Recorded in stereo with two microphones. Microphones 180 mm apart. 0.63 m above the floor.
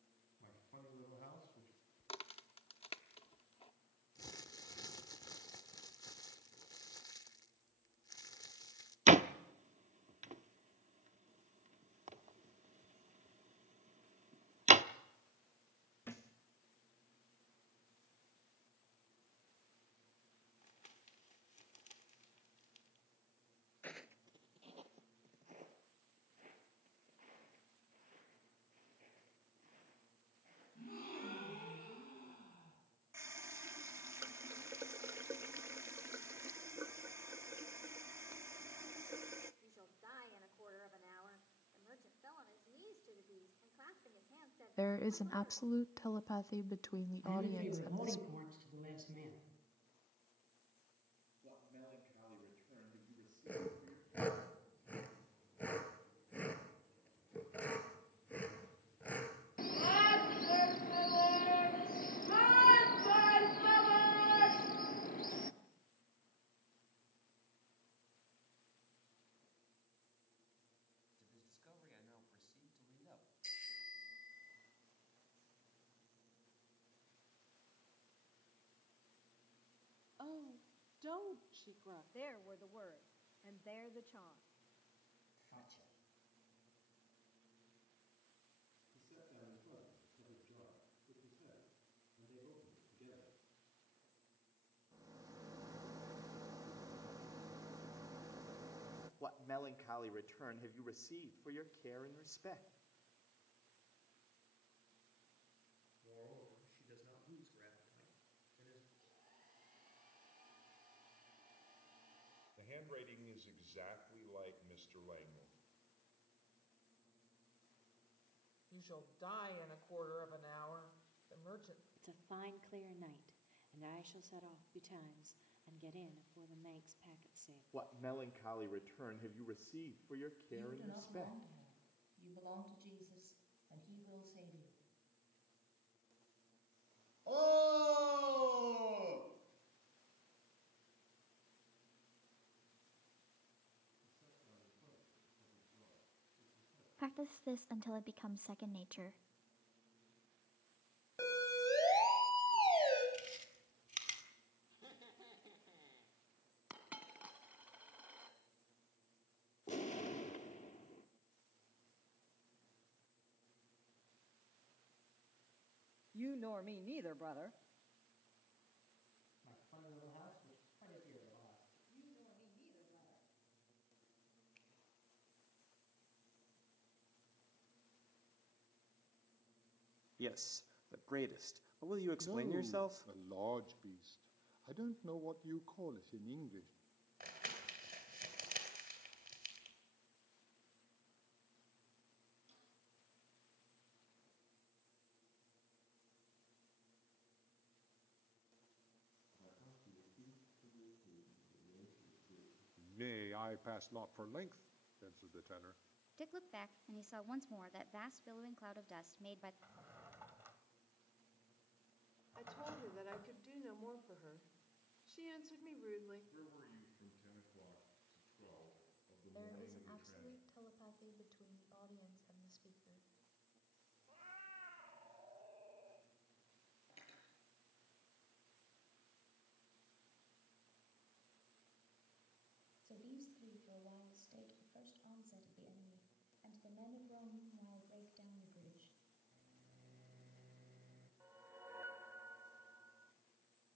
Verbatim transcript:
my funny little house, which there is an absolute telepathy between the audience and the speaker. To The Last Man. What melancholy return have you received for your trouble? Don't, Shikra. There were the words, and there the charm. Gotcha. He sat down in front of the covered jar with his head, and they opened it together. What melancholy return have you received for your care and respect? Moreover, she does not lose her appetite, and is... The handwriting is exactly like Mister Langmore. You shall die in a quarter of an hour. The merchant. It's a fine, clear night, and I shall set off betimes and get in before the Manx packet sail. What melancholy return have you received for your care and respect? You do not belong to him. You belong to Jesus, and he will save you. Oh! Practice this until it becomes second nature. You nor me neither, brother. My funny little house, which is quite a dear little house. You nor me neither, brother. Yes, the greatest. But will you explain no, yourself? A large beast. I don't know what you call it in English. Nay, I pass not for length, answered the tenor. Dick looked back, and he saw once more that vast billowing cloud of dust made by... I told her that I could do no more for her. She answered me rudely. Where were you from ten o'clock to twelve of the there morning of the There is an absolute tragedy? Telepathy between the audience and the speaker. So these three for a while stayed the first onset of the enemy, and the men of Rome now break down the bridge.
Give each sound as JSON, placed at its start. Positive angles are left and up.
{"t": 0.4, "sound": "a man speaking", "side_deg": 70, "distance_m": 5.0}
{"t": 2.0, "sound": "a crack", "side_deg": 35, "distance_m": 0.8}
{"t": 4.2, "sound": "crumpling", "side_deg": 20, "distance_m": 0.6}
{"t": 9.1, "sound": "a door slam", "side_deg": -45, "distance_m": 0.6}
{"t": 16.1, "sound": "a thud", "side_deg": 15, "distance_m": 2.5}
{"t": 20.6, "sound": "crumpling", "side_deg": 45, "distance_m": 1.5}
{"t": 23.8, "sound": "footsteps", "side_deg": 15, "distance_m": 0.6}
{"t": 30.8, "sound": "a gasp", "side_deg": 60, "distance_m": 7.5}
{"t": 33.1, "sound": "a running tap", "side_deg": -15, "distance_m": 0.6}
{"t": 39.6, "sound": "a woman speaking", "side_deg": -20, "distance_m": 2.5}
{"t": 44.8, "sound": "a woman speaking", "side_deg": 20, "distance_m": 0.5}
{"t": 47.2, "sound": "a man speaking", "side_deg": -60, "distance_m": 6.0}
{"t": 51.4, "sound": "a man speaking", "side_deg": -55, "distance_m": 7.5}
{"t": 53.5, "sound": "sawing", "side_deg": 10, "distance_m": 3.0}
{"t": 59.6, "sound": "a shout", "side_deg": 55, "distance_m": 1.1}
{"t": 71.2, "sound": "a man speaking", "side_deg": -5, "distance_m": 5.0}
{"t": 73.4, "sound": "a bicycle bell", "side_deg": 50, "distance_m": 9.0}
{"t": 80.2, "sound": "a woman speaking", "side_deg": -25, "distance_m": 1.2}
{"t": 82.1, "sound": "a woman speaking", "side_deg": 10, "distance_m": 0.9}
{"t": 85.4, "sound": "a man speaking", "side_deg": 80, "distance_m": 6.5}
{"t": 88.9, "sound": "a man speaking", "side_deg": -50, "distance_m": 7.0}
{"t": 94.9, "sound": "a rattle", "side_deg": -20, "distance_m": 0.9}
{"t": 99.2, "sound": "a man speaking", "side_deg": 20, "distance_m": 1.4}
{"t": 106.0, "sound": "a man speaking", "side_deg": -70, "distance_m": 8.5}
{"t": 108.9, "sound": "a hair dryer", "side_deg": -55, "distance_m": 9.0}
{"t": 112.6, "sound": "a man speaking", "side_deg": -45, "distance_m": 3.0}
{"t": 118.7, "sound": "a woman speaking", "side_deg": 30, "distance_m": 2.0}
{"t": 122.0, "sound": "a woman speaking", "side_deg": -50, "distance_m": 1.4}
{"t": 127.7, "sound": "a man speaking", "side_deg": 15, "distance_m": 1.2}
{"t": 130.5, "sound": "a woman speaking", "side_deg": -70, "distance_m": 4.5}
{"t": 137.3, "sound": "a shout", "side_deg": -75, "distance_m": 4.0}
{"t": 144.0, "sound": "a man speaking", "side_deg": -20, "distance_m": 6.0}
{"t": 147.0, "sound": "a woman speaking", "side_deg": -10, "distance_m": 0.6}
{"t": 151.2, "sound": "a siren", "side_deg": 20, "distance_m": 5.5}
{"t": 153.1, "sound": "chewing", "side_deg": -50, "distance_m": 2.0}
{"t": 154.7, "sound": "laughter", "side_deg": -25, "distance_m": 2.0}
{"t": 156.7, "sound": "a dropped coin", "side_deg": -10, "distance_m": 2.5}
{"t": 159.7, "sound": "an explosion", "side_deg": 45, "distance_m": 1.3}
{"t": 166.1, "sound": "a woman speaking", "side_deg": -10, "distance_m": 0.7}
{"t": 169.4, "sound": "a man speaking", "side_deg": 50, "distance_m": 4.5}
{"t": 171.9, "sound": "a woman speaking", "side_deg": 55, "distance_m": 8.0}
{"t": 174.6, "sound": "a finger snap", "side_deg": 5, "distance_m": 3.5}
{"t": 180.2, "sound": "a man speaking", "side_deg": -20, "distance_m": 0.8}
{"t": 182.2, "sound": "a man speaking", "side_deg": -25, "distance_m": 0.8}
{"t": 187.2, "sound": "crumpling", "side_deg": -60, "distance_m": 3.0}
{"t": 192.5, "sound": "a snare drum", "side_deg": -40, "distance_m": 10.0}
{"t": 199.3, "sound": "a man speaking", "side_deg": 50, "distance_m": 5.5}
{"t": 202.8, "sound": "a man speaking", "side_deg": -15, "distance_m": 0.7}
{"t": 206.2, "sound": "a woman speaking", "side_deg": -5, "distance_m": 0.7}
{"t": 209.6, "sound": "a drawer", "side_deg": -15, "distance_m": 1.6}
{"t": 212.4, "sound": "a woman speaking", "side_deg": -5, "distance_m": 2.5}
{"t": 216.3, "sound": "a man speaking", "side_deg": 75, "distance_m": 8.5}
{"t": 219.3, "sound": "a woman speaking", "side_deg": 25, "distance_m": 3.5}
{"t": 224.1, "sound": "a cat meowing", "side_deg": -40, "distance_m": 2.5}
{"t": 226.9, "sound": "cutlery clinking", "side_deg": 40, "distance_m": 6.5}
{"t": 232.8, "sound": "a woman speaking", "side_deg": -55, "distance_m": 4.0}
{"t": 239.3, "sound": "a microwave", "side_deg": -70, "distance_m": 2.5}
{"t": 241.2, "sound": "a whoosh", "side_deg": -15, "distance_m": 0.9}